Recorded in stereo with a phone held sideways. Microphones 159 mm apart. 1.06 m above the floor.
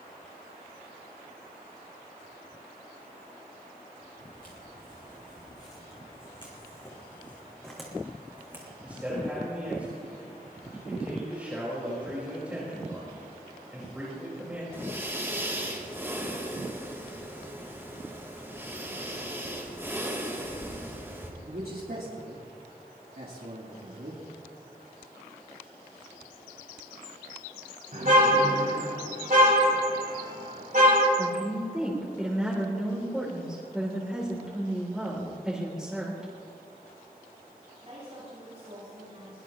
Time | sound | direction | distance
4.2 | footsteps | 65° left (ahead or behind) | 5 m
8.8 | a man speaking | 10° right (ahead or behind) | 5 m
14.7 | breathing | 15° right (ahead or behind) | 2.5 m
21.4 | a man speaking | 75° right (ahead or behind) | 3.5 m
27.9 | a car horn | 60° right (ahead or behind) | 4 m
31.2 | a woman speaking | 5° right (ahead or behind) | 3 m
37.9 | a woman speaking | 40° right (ahead or behind) | 7.5 m